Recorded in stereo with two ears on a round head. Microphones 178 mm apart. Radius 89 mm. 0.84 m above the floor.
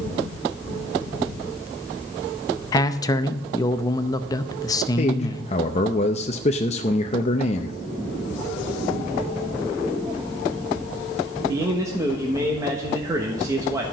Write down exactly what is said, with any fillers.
Half turning, the old woman looked up at the stain. Paige, however, was suspicious when he heard her name. Being in this mood, you may imagine it hurt him to see his wife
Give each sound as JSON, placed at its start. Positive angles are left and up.
{"t": 2.7, "sound": "a man speaking", "side_deg": 20, "distance_m": 0.6}
{"t": 5.0, "sound": "a man speaking", "side_deg": 35, "distance_m": 0.6}
{"t": 11.5, "sound": "a man speaking", "side_deg": -15, "distance_m": 1.2}